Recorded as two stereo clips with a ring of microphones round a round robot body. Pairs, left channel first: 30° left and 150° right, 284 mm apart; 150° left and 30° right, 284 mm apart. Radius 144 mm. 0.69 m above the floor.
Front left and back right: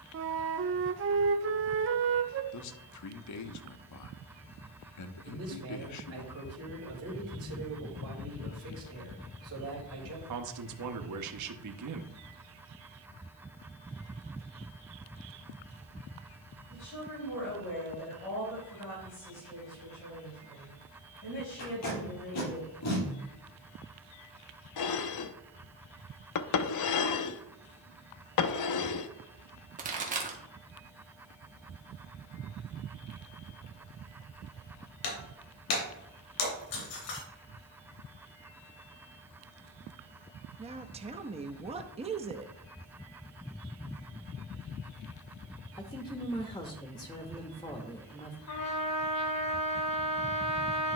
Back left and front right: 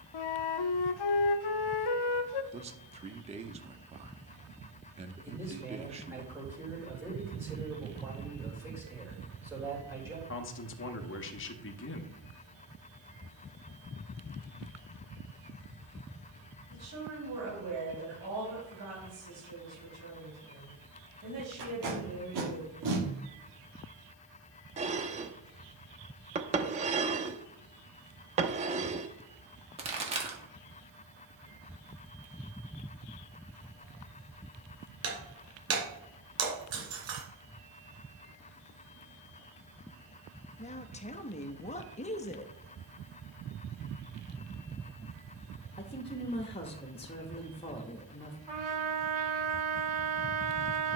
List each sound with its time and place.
0.1 s a flute: 160° left, 0.5 m
2.5 s a man speaking: 35° left, 0.8 m
5.2 s a man speaking: 110° right, 3.5 m
10.3 s a man speaking: 165° right, 1.0 m
16.7 s a woman speaking: 5° left, 4 m
21.6 s tape being pulled: 5° right, 4.5 m
24.8 s dishes clattering: 35° left, 0.6 m
29.8 s a pop: 95° right, 1.7 m
35.0 s breaking glass: 15° left, 2.5 m
40.6 s a woman speaking: 175° left, 0.7 m
45.8 s a woman speaking: 95° left, 0.9 m
48.5 s a trumpet: 5° right, 2.5 m